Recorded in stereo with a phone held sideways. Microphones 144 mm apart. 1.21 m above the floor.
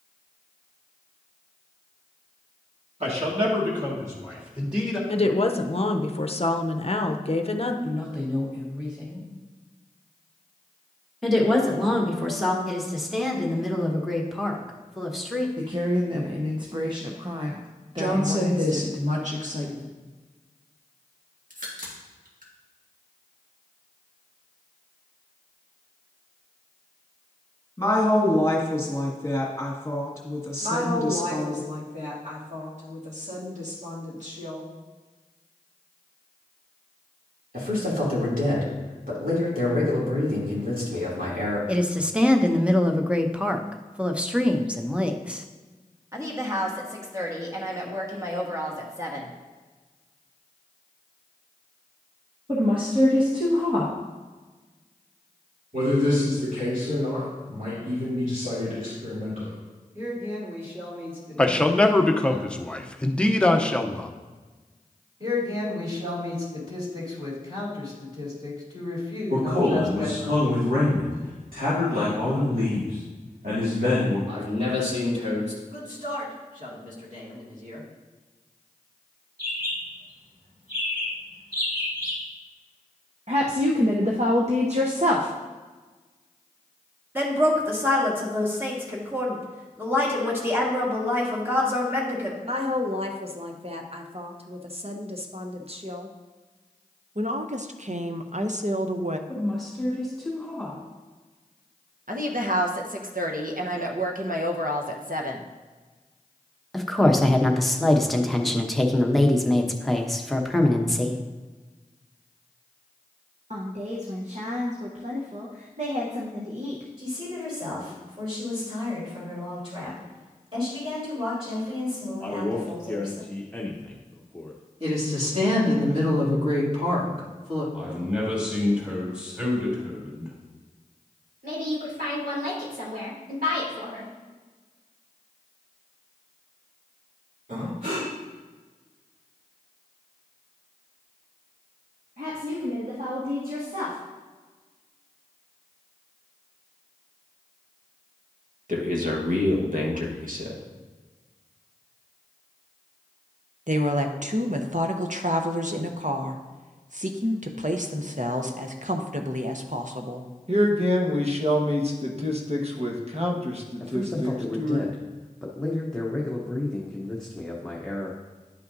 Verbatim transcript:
I shall never become his wife. Indeed, I... And it wasn't long before Solomon Owl gave another. Not they know everything. And it wasn't long before Solomon is to stand in the middle of a great park, full of streets. They carry in them an inspiration of crime. John said this with much excitement. My whole life was like that, I thought, with a sudden My whole despondent... life was like that, I thought, with a sudden despondent chill. At first I thought they were dead, but later their regular breathing convinced me of my error. It is to stand in the middle of a great park, full of streams and lakes. I leave the house at six thirty, and I'm at work in my overalls at seven. But mustard is too hot. Whether this is the case or not, might even be decided experimentally. Here again we shall meet today. I shall never become his wife. Indeed, I shall not. Here again we shall meet statistics with counter-statistics to refute... Or Colas was hung with raiment, tattered like autumn leaves, and his men were... I've never seen toast. Good start, shouted Mister Damon in his ear. Perhaps you committed the foul deeds yourself. Then broke the silence of those saints concordant, the light in which the admirable life of God's own mendicant. My whole life was like that, I thought, with a sudden despondent chill. When August came, I sailed away. But mustard is too hot. I leave the house at six thirty, and I'm at work in my overalls at seven. Of course, I had not the slightest intention of taking a lady's maid's place for a permanency. On days when shines were plentiful, they had something to eat. She seated herself, for she was tired from her long tramp, and she began to walk gently and slowly down the folds of her sleeve. I won't guarantee anything before. It is to stand in the middle of a great park, full of... I've never seen toads so determined. Maybe you could find one like it somewhere and buy it for her. Huh? Perhaps you committed the foul deeds yourself. There is a real danger, he said. They were like two methodical travelers in a car, seeking to place themselves as comfortably as possible. Here again we shall meet statistics with counter-statistics. At first I thought they were dead, but later their regular breathing convinced me of my error.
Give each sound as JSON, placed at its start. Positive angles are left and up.
{"t": 3.0, "sound": "a man speaking", "side_deg": -50, "distance_m": 1.8}
{"t": 5.1, "sound": "a woman speaking", "side_deg": 45, "distance_m": 0.6}
{"t": 7.8, "sound": "a man speaking", "side_deg": -5, "distance_m": 2.5}
{"t": 11.2, "sound": "a woman speaking", "side_deg": 0, "distance_m": 1.6}
{"t": 12.7, "sound": "a woman speaking", "side_deg": 0, "distance_m": 1.2}
{"t": 15.6, "sound": "a woman speaking", "side_deg": -30, "distance_m": 0.7}
{"t": 18.0, "sound": "a woman speaking", "side_deg": -55, "distance_m": 1.7}
{"t": 21.5, "sound": "a crack", "side_deg": -70, "distance_m": 1.5}
{"t": 27.8, "sound": "a woman speaking", "side_deg": 20, "distance_m": 1.8}
{"t": 30.6, "sound": "a woman speaking", "side_deg": -55, "distance_m": 2.5}
{"t": 37.5, "sound": "a man speaking", "side_deg": -75, "distance_m": 2.5}
{"t": 41.7, "sound": "a woman speaking", "side_deg": -5, "distance_m": 0.6}
{"t": 46.1, "sound": "a woman speaking", "side_deg": -20, "distance_m": 1.3}
{"t": 52.5, "sound": "a woman speaking", "side_deg": -35, "distance_m": 1.3}
{"t": 55.7, "sound": "a man speaking", "side_deg": -70, "distance_m": 3.0}
{"t": 60.0, "sound": "a man speaking", "side_deg": -15, "distance_m": 2.5}
{"t": 61.4, "sound": "a man speaking", "side_deg": 5, "distance_m": 0.6}
{"t": 65.2, "sound": "a man speaking", "side_deg": -35, "distance_m": 3.5}
{"t": 69.3, "sound": "a man speaking", "side_deg": -85, "distance_m": 2.0}
{"t": 74.3, "sound": "a man speaking", "side_deg": -50, "distance_m": 2.5}
{"t": 75.6, "sound": "a man speaking", "side_deg": -60, "distance_m": 2.0}
{"t": 79.4, "sound": "a bird", "side_deg": -85, "distance_m": 2.0}
{"t": 83.3, "sound": "a woman speaking", "side_deg": -50, "distance_m": 0.7}
{"t": 87.2, "sound": "a woman speaking", "side_deg": -15, "distance_m": 1.6}
{"t": 92.4, "sound": "a woman speaking", "side_deg": -45, "distance_m": 0.8}
{"t": 97.2, "sound": "a woman speaking", "side_deg": -55, "distance_m": 0.6}
{"t": 99.3, "sound": "a woman speaking", "side_deg": 0, "distance_m": 2.5}
{"t": 102.1, "sound": "a woman speaking", "side_deg": -70, "distance_m": 0.9}
{"t": 106.7, "sound": "a woman speaking", "side_deg": 0, "distance_m": 0.8}
{"t": 113.5, "sound": "a woman speaking", "side_deg": -50, "distance_m": 0.8}
{"t": 117.0, "sound": "a woman speaking", "side_deg": -40, "distance_m": 3.5}
{"t": 122.2, "sound": "a man speaking", "side_deg": 10, "distance_m": 0.8}
{"t": 124.8, "sound": "a woman speaking", "side_deg": -50, "distance_m": 2.5}
{"t": 127.7, "sound": "a man speaking", "side_deg": -10, "distance_m": 2.5}
{"t": 131.4, "sound": "a woman speaking", "side_deg": -85, "distance_m": 3.0}
{"t": 137.5, "sound": "breathing", "side_deg": -65, "distance_m": 3.0}
{"t": 142.2, "sound": "a woman speaking", "side_deg": -85, "distance_m": 2.0}
{"t": 148.7, "sound": "a man speaking", "side_deg": -70, "distance_m": 1.3}
{"t": 153.7, "sound": "a woman speaking", "side_deg": -60, "distance_m": 0.7}
{"t": 160.5, "sound": "a man speaking", "side_deg": -45, "distance_m": 1.1}
{"t": 163.8, "sound": "a man speaking", "side_deg": 5, "distance_m": 0.8}